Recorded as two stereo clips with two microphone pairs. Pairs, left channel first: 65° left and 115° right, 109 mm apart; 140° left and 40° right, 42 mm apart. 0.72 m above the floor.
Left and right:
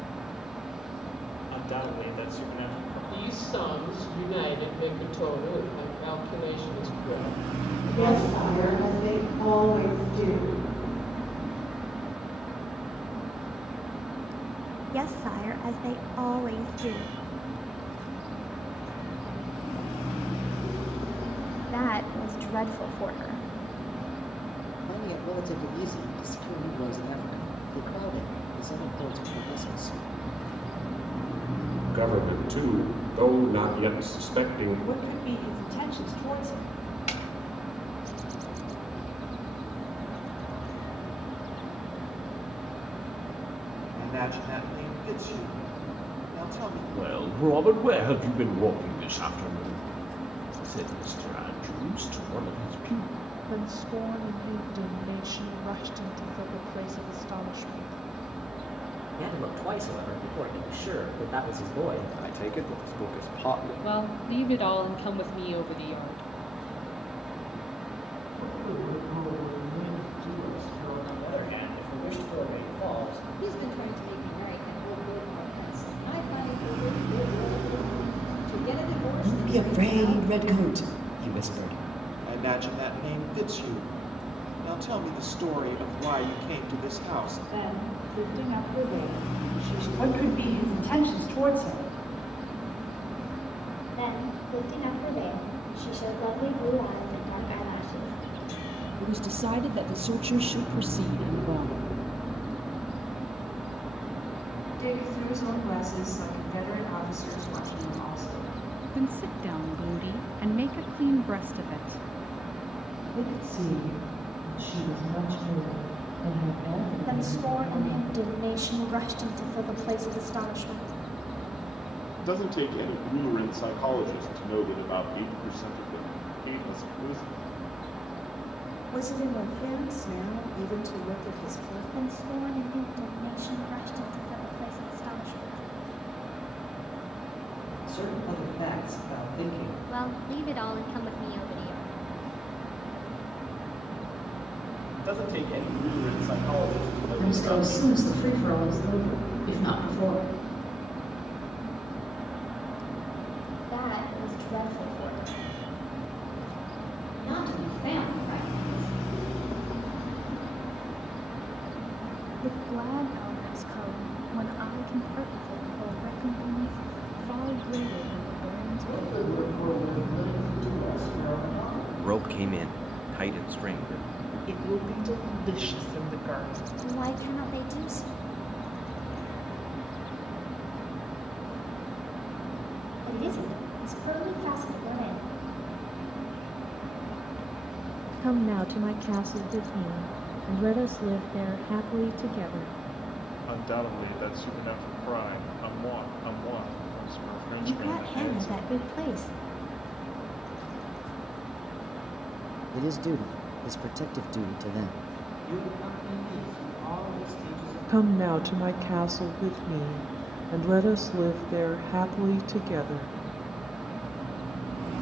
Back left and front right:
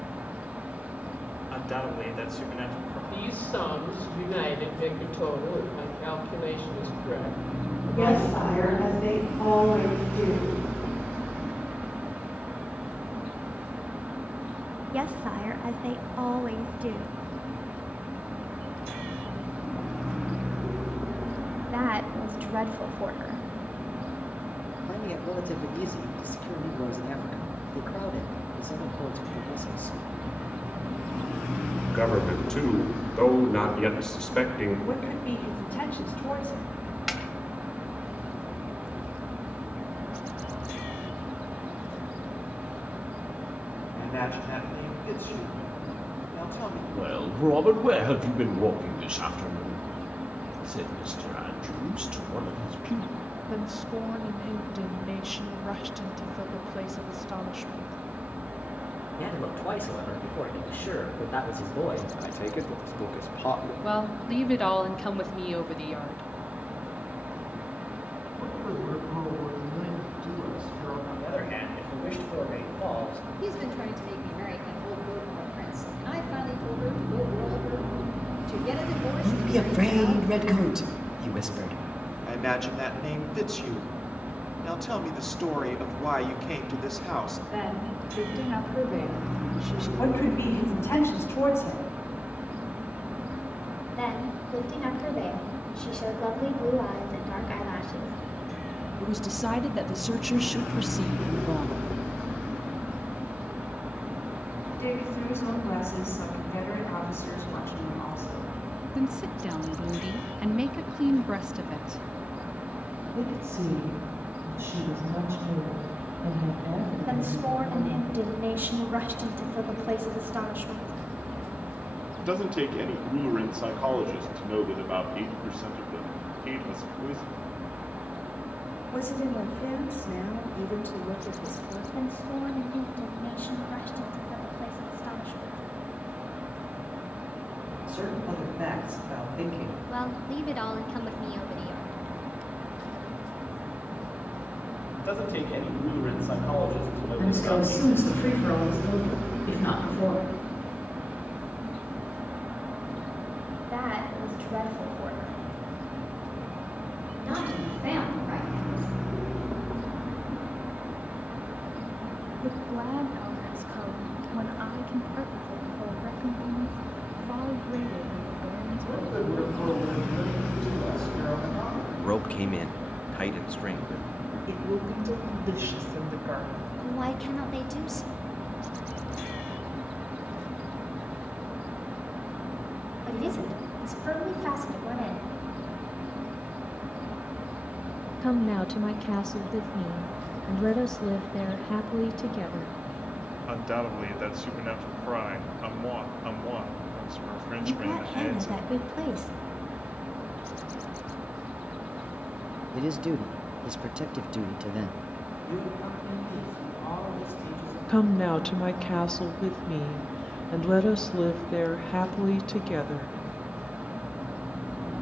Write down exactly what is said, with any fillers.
Undoubtedly, that's you're going to... These sums united make a total if my calculation is correct. Yes, sire, as they always do. Yes, sire, as they always do. That was dreadful for her. Finding it relatively easy to secure Negroes in Africa, they crowded the southern ports with vessels. Government, too, though not yet suspecting... What could be his intentions towards him? I imagine that name fits you. Now tell me... Well, Robert, where have you been walking this afternoon? Said Mister Andrews to one of his pupils. Then scorn and indignation rushed him to fill the place of astonishment. He had to look twice, however, before he was sure that that was his boy. I take it that this book is popular. Well, leave it all and come with me over the yard. What good would Paul William do us? On the other hand, if we wish to fill Great Falls... He's been trying to make me marry an old Biltmore prince, and I finally told her to go the other way. To get a divorce... Don't be afraid, Redcoat, he whispered. I imagine that name fits you. Now tell me the story of why you came to this house. Then, lifting up her veil, she... What could be his intentions towards him? Then, lifting up her veil, she showed lovely blue eyes and dark eyelashes. It was decided that the searchers should proceed in the morning. Dick threw his own glasses so Confederate officers watching them also. Then sit down, Gloody, and make a clean breast of it. They could see that she was much more and had evidence. Then scorn and indignation rushed him to fill the place of astonishment. It doesn't take any blue-ribbon psychologist to know that about eighty percent of them hate us poison. Was it an offense now, even to look at his foot? Then scorn and indignation rushed him to fill the place of astonishment. Certain other facts about thinking. Well, leave it all and come with me over the yard. It doesn't take any blue-ribbon psychologist to know that about as soon as the free-for-all is over, if not before. That was dreadful for her. Not to be found, Freckles. But glad hours come when I can perfectly call recompense far greater than the barons. What good would Paul William do us for our honor? Rope came in, tight and string. It will be delicious in the garden. Why cannot they do so? Elizabeth is firmly fastened therein. Come now to my castle with me, and let us live there happily together. Undoubtedly, that supernatural cry, "à moi, à moi," comes from our French friend. You got Hannah that good place. It is duty, his protective duty to them. You accompany me through all the stages of... Come now to my castle with me, and let us live there happily together.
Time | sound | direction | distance
1.5 | a man speaking | 65° left | 2.5 m
3.1 | a woman speaking | 100° left | 3 m
8.0 | a woman speaking | 85° left | 7.5 m
14.9 | a woman speaking | 60° right | 0.8 m
21.7 | a woman speaking | 5° right | 0.9 m
24.9 | a man speaking | 100° left | 1.3 m
31.9 | a man speaking | 145° right | 3 m
34.9 | a woman speaking | 95° left | 2.5 m
37.1 | a snare drum | 50° left | 1.3 m
44.0 | a man speaking | 175° left | 5 m
46.9 | a man speaking | 65° right | 1.0 m
53.5 | a woman speaking | 115° right | 1.0 m
59.2 | a man speaking | straight behind | 1.7 m
62.2 | a man speaking | 135° left | 1.2 m
63.8 | a woman speaking | 70° left | 1.0 m
68.4 | a man speaking | 95° right | 6 m
71.1 | a man speaking | 85° left | 3.5 m
73.4 | a woman speaking | 45° left | 1.4 m
79.2 | a man speaking | 110° right | 2.5 m
82.3 | a man speaking | 135° right | 1.6 m
87.5 | a woman speaking | 115° right | 2.5 m
90.0 | a woman speaking | 140° left | 5 m
93.9 | a woman speaking | 75° left | 3 m
99.0 | a woman speaking | 120° right | 1.0 m
104.8 | a woman speaking | 125° left | 5 m
109.0 | a woman speaking | 75° right | 0.5 m
113.1 | a woman speaking | 40° right | 4.5 m
117.1 | a woman speaking | 60° right | 1.9 m
122.3 | a man speaking | 20° left | 1.7 m
128.9 | a woman speaking | 125° left | 2.0 m
131.9 | a woman speaking | straight behind | 1.3 m
137.9 | a man speaking | 20° left | 5 m
139.9 | a woman speaking | 125° left | 0.9 m
145.1 | a man speaking | 175° left | 4 m
147.2 | a woman speaking | 115° left | 7.5 m
153.7 | a woman speaking | 20° left | 3.5 m
157.2 | a woman speaking | 20° left | 10 m
162.4 | a woman speaking | 60° right | 1.1 m
168.8 | a man speaking | 70° left | 4.5 m
172.0 | a man speaking | 175° right | 0.6 m
174.5 | a woman speaking | 35° right | 2 m
176.8 | a woman speaking | 70° left | 1.1 m
183.1 | a woman speaking | 120° right | 4.5 m
188.2 | a woman speaking | 155° right | 0.5 m
193.5 | a man speaking | 30° left | 0.9 m
197.6 | a woman speaking | 10° right | 1.1 m
202.7 | a man speaking | 85° right | 0.5 m
205.4 | a man speaking | 160° left | 6 m
207.9 | a woman speaking | 155° right | 0.7 m